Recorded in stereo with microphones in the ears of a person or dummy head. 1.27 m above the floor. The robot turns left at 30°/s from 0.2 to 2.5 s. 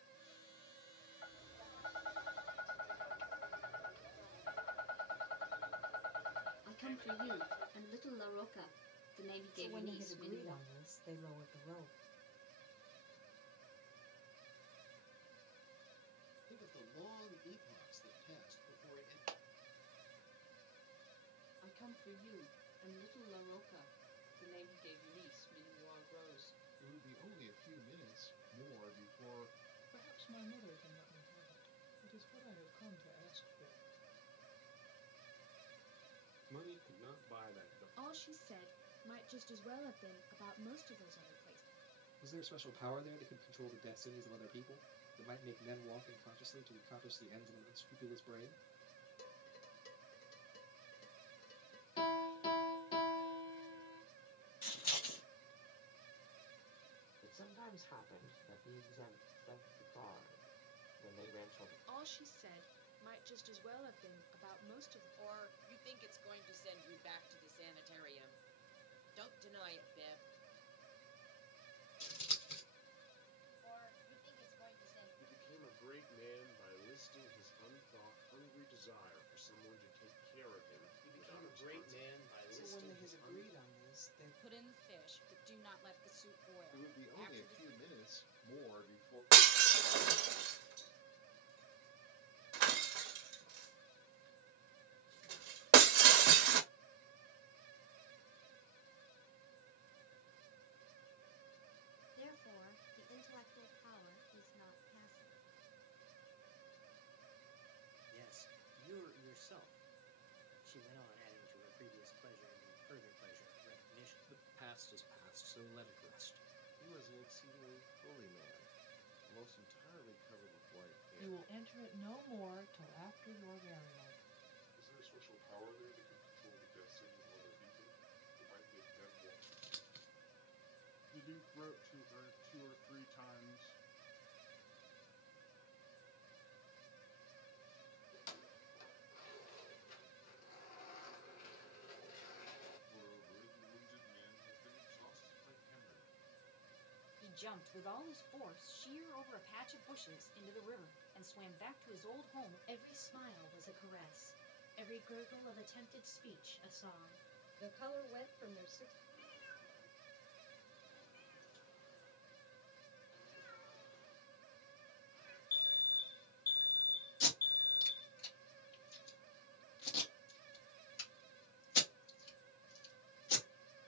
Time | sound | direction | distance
1.2 | tapping | 100° left | 2.5 m
6.7 | a woman speaking | 65° left (ahead or behind) | 2.5 m
9.5 | a woman speaking | centre (ahead or behind) | 0.8 m
16.5 | a man speaking | 50° left (ahead or behind) | 1.1 m
19.3 | a clap | 40° right (ahead or behind) | 0.5 m
21.6 | a woman speaking | 40° left (ahead or behind) | 1.9 m
26.8 | a man speaking | 35° right (ahead or behind) | 1.2 m
29.9 | a woman speaking | 30° left (ahead or behind) | 1.0 m
36.5 | a man speaking | 30° right (ahead or behind) | 0.7 m
38.0 | a woman speaking | 30° right (ahead or behind) | 0.5 m
42.2 | a man speaking | 25° right (ahead or behind) | 1.4 m
49.2 | dishes clattering | 55° left (ahead or behind) | 1.6 m
52.0 | a piano | 30° left (ahead or behind) | 1.2 m
54.6 | scissors | 55° left (ahead or behind) | 1.8 m
57.2 | a woman speaking | 30° left (ahead or behind) | 0.9 m
61.9 | a woman speaking | 60° right (ahead or behind) | 0.7 m
65.2 | a woman speaking | 30° right (ahead or behind) | 0.7 m
72.0 | scissors | 65° left (ahead or behind) | 2 m
73.6 | a woman speaking | 30° left (ahead or behind) | 1.2 m
75.2 | a man speaking | 85° left | 2.0 m
81.0 | a man speaking | 65° left (ahead or behind) | 2.5 m
82.5 | a woman speaking | 55° left (ahead or behind) | 2 m
84.4 | a woman speaking | centre (ahead or behind) | 0.5 m
86.7 | a man speaking | 80° left | 1.8 m
89.3 | breaking glass | 60° right (ahead or behind) | 0.9 m
102.2 | a woman speaking | 80° left | 0.7 m
108.1 | a man speaking | 50° right (ahead or behind) | 0.7 m
114.3 | a man speaking | 10° right (ahead or behind) | 0.5 m
116.8 | a man speaking | 10° left (ahead or behind) | 0.6 m
121.2 | a woman speaking | 10° left (ahead or behind) | 0.9 m
124.8 | a man speaking | 10° right (ahead or behind) | 1.8 m
129.4 | scissors | 10° right (ahead or behind) | 0.6 m
131.1 | a man speaking | 25° left (ahead or behind) | 0.6 m
138.1 | keys jangling | 45° left (ahead or behind) | 0.8 m
142.9 | a man speaking | 70° left (ahead or behind) | 2.5 m
147.2 | a woman speaking | 30° left (ahead or behind) | 0.8 m
152.7 | a woman speaking | 50° left (ahead or behind) | 1.5 m
157.6 | a woman speaking | 25° right (ahead or behind) | 1.1 m
159.1 | a cat meowing | 45° left (ahead or behind) | 1.4 m
165.5 | a fire alarm | 15° left (ahead or behind) | 1.1 m
167.2 | tape being pulled | 65° left (ahead or behind) | 2 m